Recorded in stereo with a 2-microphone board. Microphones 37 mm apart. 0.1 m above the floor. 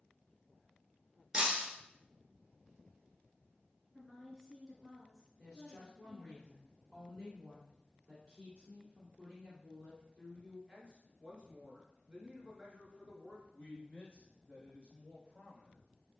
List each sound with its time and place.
1.3 s breaking glass: 20° right (ahead or behind), 0.9 m
3.9 s a woman speaking: centre (ahead or behind), 1.5 m
5.4 s a woman speaking: 20° left (ahead or behind), 2 m
10.7 s a man speaking: 20° right (ahead or behind), 1.4 m
13.5 s a man speaking: 25° left (ahead or behind), 1.6 m